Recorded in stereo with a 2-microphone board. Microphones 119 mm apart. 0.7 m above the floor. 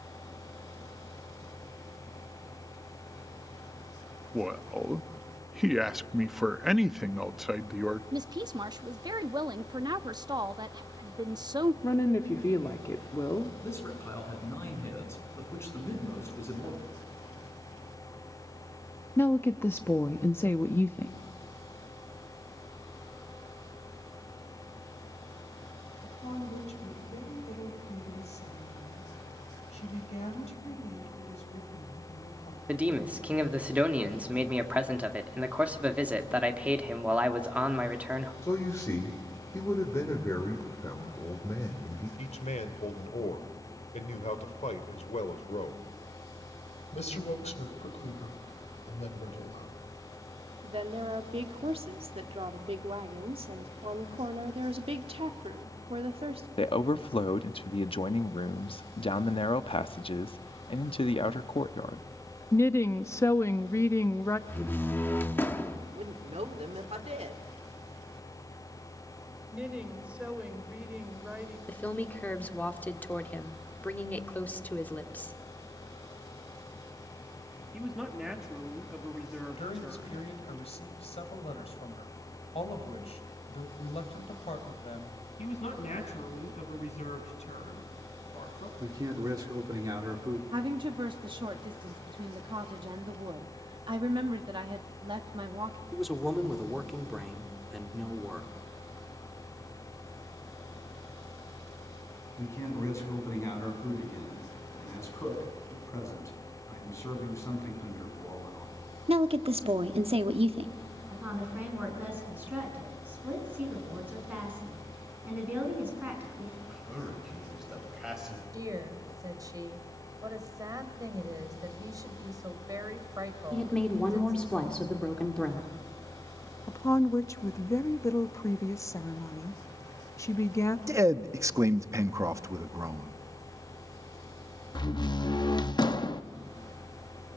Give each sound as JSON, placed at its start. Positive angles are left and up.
{"t": 4.3, "sound": "a man speaking", "side_deg": -5, "distance_m": 0.5}
{"t": 8.1, "sound": "a woman speaking", "side_deg": -35, "distance_m": 0.6}
{"t": 11.8, "sound": "a woman speaking", "side_deg": 30, "distance_m": 1.1}
{"t": 13.6, "sound": "a man speaking", "side_deg": 25, "distance_m": 6.0}
{"t": 19.2, "sound": "a woman speaking", "side_deg": 20, "distance_m": 0.6}
{"t": 26.0, "sound": "a woman speaking", "side_deg": 75, "distance_m": 4.5}
{"t": 32.7, "sound": "a man speaking", "side_deg": -10, "distance_m": 1.7}
{"t": 38.4, "sound": "a man speaking", "side_deg": 25, "distance_m": 2.5}
{"t": 42.2, "sound": "a man speaking", "side_deg": 75, "distance_m": 2.0}
{"t": 46.9, "sound": "a man speaking", "side_deg": 75, "distance_m": 3.5}
{"t": 50.6, "sound": "a woman speaking", "side_deg": -55, "distance_m": 1.5}
{"t": 56.6, "sound": "a man speaking", "side_deg": 55, "distance_m": 0.8}
{"t": 62.5, "sound": "a woman speaking", "side_deg": 25, "distance_m": 0.6}
{"t": 64.5, "sound": "a door slam", "side_deg": 20, "distance_m": 1.0}
{"t": 66.0, "sound": "a woman speaking", "side_deg": -65, "distance_m": 2.5}
{"t": 69.5, "sound": "a woman speaking", "side_deg": -10, "distance_m": 3.5}
{"t": 71.7, "sound": "a woman speaking", "side_deg": 15, "distance_m": 1.4}
{"t": 77.7, "sound": "a man speaking", "side_deg": -5, "distance_m": 1.5}
{"t": 79.6, "sound": "a man speaking", "side_deg": 60, "distance_m": 3.5}
{"t": 85.4, "sound": "a man speaking", "side_deg": 80, "distance_m": 6.0}
{"t": 88.8, "sound": "a man speaking", "side_deg": -30, "distance_m": 2.0}
{"t": 90.5, "sound": "a woman speaking", "side_deg": -45, "distance_m": 1.0}
{"t": 95.9, "sound": "a man speaking", "side_deg": 0, "distance_m": 2.0}
{"t": 102.4, "sound": "a man speaking", "side_deg": 25, "distance_m": 6.5}
{"t": 109.1, "sound": "a woman speaking", "side_deg": -55, "distance_m": 1.2}
{"t": 111.1, "sound": "a woman speaking", "side_deg": -15, "distance_m": 6.5}
{"t": 116.7, "sound": "a man speaking", "side_deg": -5, "distance_m": 4.5}
{"t": 118.5, "sound": "a woman speaking", "side_deg": -30, "distance_m": 3.0}
{"t": 123.5, "sound": "a woman speaking", "side_deg": 10, "distance_m": 1.7}
{"t": 126.7, "sound": "a woman speaking", "side_deg": 25, "distance_m": 0.7}
{"t": 130.9, "sound": "a man speaking", "side_deg": -25, "distance_m": 0.7}
{"t": 134.8, "sound": "a door slam", "side_deg": 40, "distance_m": 0.6}